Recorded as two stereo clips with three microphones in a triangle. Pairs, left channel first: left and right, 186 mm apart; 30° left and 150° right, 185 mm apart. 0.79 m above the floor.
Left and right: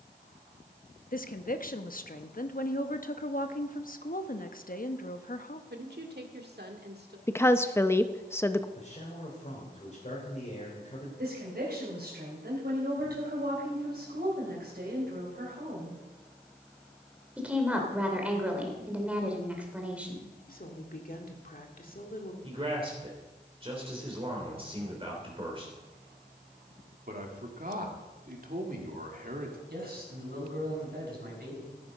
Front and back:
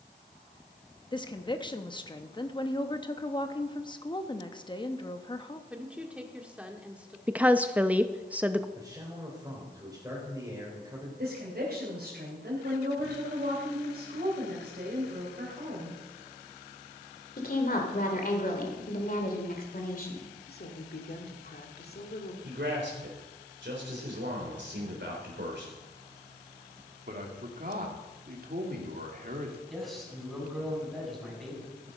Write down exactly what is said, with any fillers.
His conviction was strengthened when he overtook her walking from school the next day and drove her home. Couldn't you take your son and still... Because, Philippe, said the... The chamois of France, which darkened the air and covered... His conviction was strengthened when he overtook her walking from school the next day and drove her home. He came up rather angrily and demanded an explanation. So he'd begun to practice a little... He grasped it, just as his lungs seemed about to burst. But I forgot. They told me you were a heretic. Yes, and the little girl in the bed is my baby.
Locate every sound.
1.1 s a woman speaking: 85° left, 0.9 m
5.7 s a woman speaking: 65° right, 1.8 m
7.3 s a woman speaking: 140° left, 0.6 m
8.8 s a man speaking: 140° left, 3.5 m
11.2 s a woman speaking: 120° right, 3.5 m
17.4 s a woman speaking: 5° right, 2.5 m
20.5 s a woman speaking: 55° left, 2.0 m
22.4 s a man speaking: 150° right, 3 m
27.1 s a man speaking: 120° right, 2.5 m
29.7 s a man speaking: 60° right, 5 m